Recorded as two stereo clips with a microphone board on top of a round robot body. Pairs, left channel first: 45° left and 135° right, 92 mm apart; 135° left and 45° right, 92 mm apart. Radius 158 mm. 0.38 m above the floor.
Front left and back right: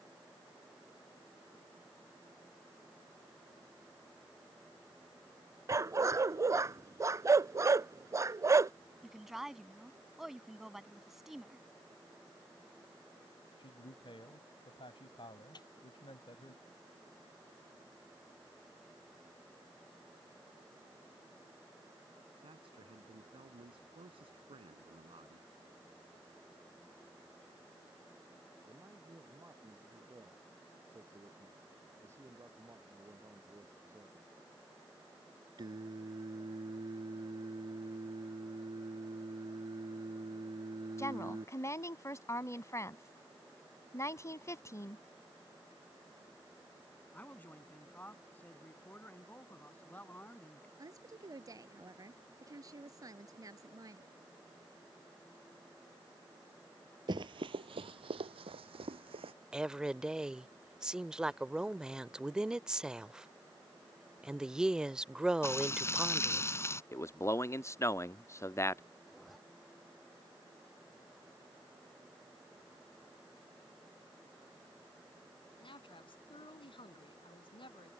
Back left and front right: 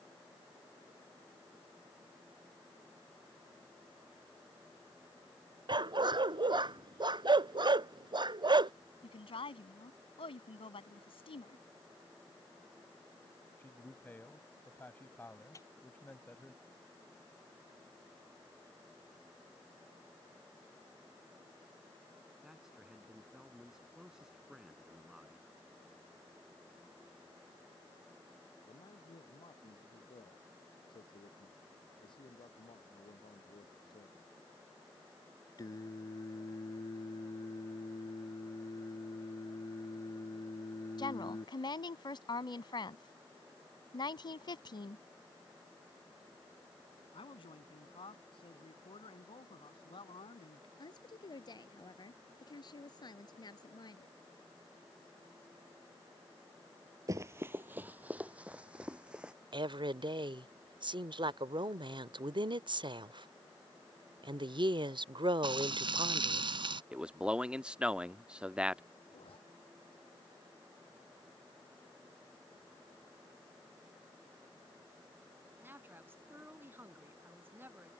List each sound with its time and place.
5.7 s a dog barking: 80° right
9.0 s a woman speaking: 140° left
13.6 s a man speaking: 65° left
15.5 s a microwave: 80° left
22.4 s a man speaking: 125° right
28.6 s a man speaking: 165° left
35.6 s singing: 175° right
41.0 s a woman speaking: 100° left
47.1 s a man speaking: 115° left
50.8 s a woman speaking: 175° left
57.1 s running footsteps: 95° right; by 59.3 s 125° right
59.5 s a woman speaking: 55° right
65.4 s frying: 15° right
66.9 s a man speaking: 25° left
69.1 s a zipper: 135° left
75.6 s a man speaking: 25° left